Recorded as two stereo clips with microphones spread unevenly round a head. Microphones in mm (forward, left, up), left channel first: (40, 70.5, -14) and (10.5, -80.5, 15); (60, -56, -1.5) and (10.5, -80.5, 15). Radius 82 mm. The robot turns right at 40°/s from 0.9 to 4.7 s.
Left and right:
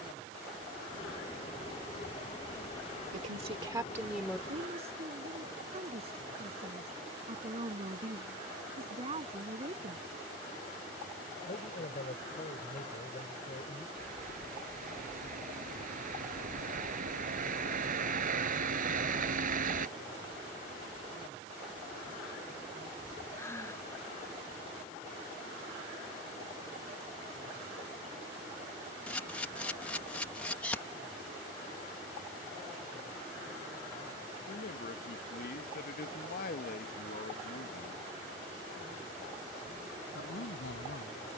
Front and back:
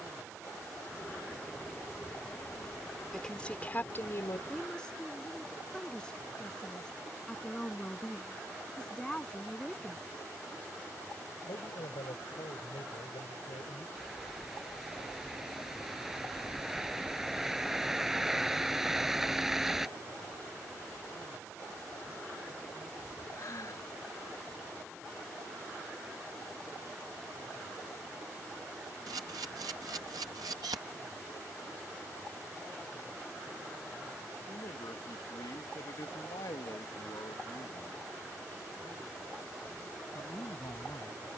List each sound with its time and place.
3.1 s a woman speaking: 60° right; by 4.4 s 5° right
4.5 s a woman speaking: 60° right; by 10.0 s 50° right
11.4 s a man speaking: 40° left
14.0 s a bird: 75° right
23.4 s breathing: 5° left
29.1 s a camera shutter: 160° left
34.5 s a man speaking: 55° left
40.1 s a man speaking: 80° left